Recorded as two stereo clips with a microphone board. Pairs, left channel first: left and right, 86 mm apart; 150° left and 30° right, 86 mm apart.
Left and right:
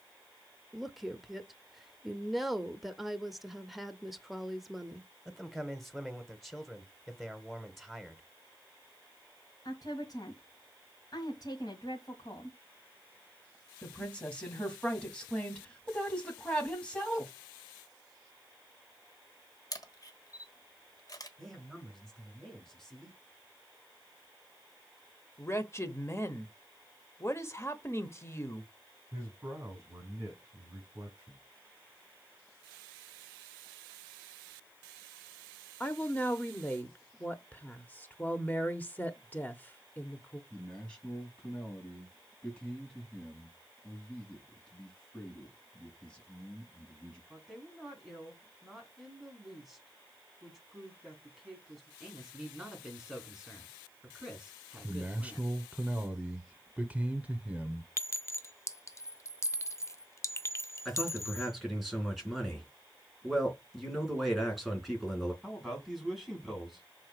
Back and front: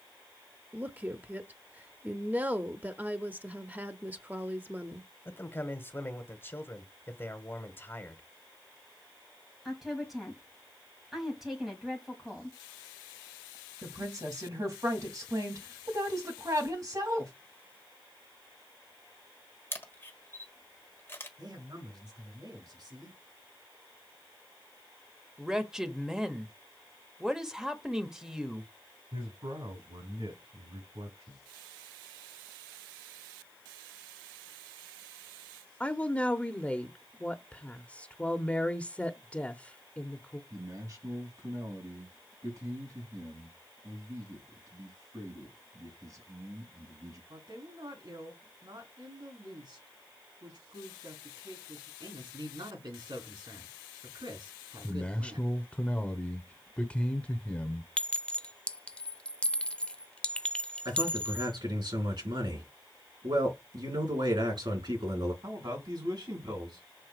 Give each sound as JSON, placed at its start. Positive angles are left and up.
{"t": 0.7, "sound": "a woman speaking", "azimuth_deg": -5, "distance_m": 0.8}
{"t": 5.2, "sound": "a man speaking", "azimuth_deg": 180, "distance_m": 1.1}
{"t": 9.7, "sound": "a woman speaking", "azimuth_deg": 55, "distance_m": 1.9}
{"t": 13.8, "sound": "a woman speaking", "azimuth_deg": 15, "distance_m": 2.5}
{"t": 19.7, "sound": "a camera shutter", "azimuth_deg": 100, "distance_m": 1.3}
{"t": 21.4, "sound": "a man speaking", "azimuth_deg": 5, "distance_m": 4.5}
{"t": 25.4, "sound": "a man speaking", "azimuth_deg": 50, "distance_m": 1.0}
{"t": 29.1, "sound": "a man speaking", "azimuth_deg": -35, "distance_m": 4.0}
{"t": 35.8, "sound": "a woman speaking", "azimuth_deg": 105, "distance_m": 1.0}
{"t": 40.5, "sound": "a man speaking", "azimuth_deg": 10, "distance_m": 3.5}
{"t": 47.3, "sound": "a woman speaking", "azimuth_deg": 0, "distance_m": 3.0}
{"t": 52.0, "sound": "a man speaking", "azimuth_deg": -5, "distance_m": 3.0}
{"t": 54.8, "sound": "a man speaking", "azimuth_deg": -145, "distance_m": 0.9}
{"t": 58.0, "sound": "a clink", "azimuth_deg": 85, "distance_m": 0.5}
{"t": 60.9, "sound": "a man speaking", "azimuth_deg": 0, "distance_m": 3.5}
{"t": 65.4, "sound": "a man speaking", "azimuth_deg": 0, "distance_m": 3.5}